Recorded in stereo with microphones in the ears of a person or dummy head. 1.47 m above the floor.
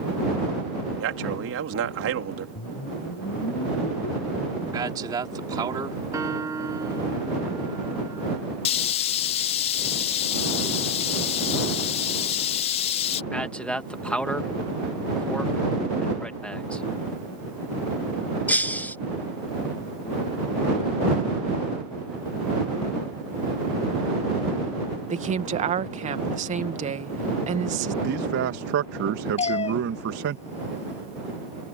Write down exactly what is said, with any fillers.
Yeah, Charlie, I was not idled. Add to that the powder. Add to that the powder, pork, and red bags. They came to our camp the same day and insisted. These vast structures have been ruined for centuries.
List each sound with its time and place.
1.0 s a man speaking: 80° right
2.5 s a whoosh: 80° left
4.7 s a man speaking: 25° right (ahead or behind)
6.1 s a piano: 20° right (ahead or behind)
8.7 s frying: 35° left (ahead or behind)
13.3 s a man speaking: 10° left (ahead or behind)
18.5 s breaking glass: 5° left (ahead or behind)
25.1 s a woman speaking: 40° right (ahead or behind)
28.0 s a man speaking: 70° right (ahead or behind)
29.4 s a cat meowing: 35° left (ahead or behind)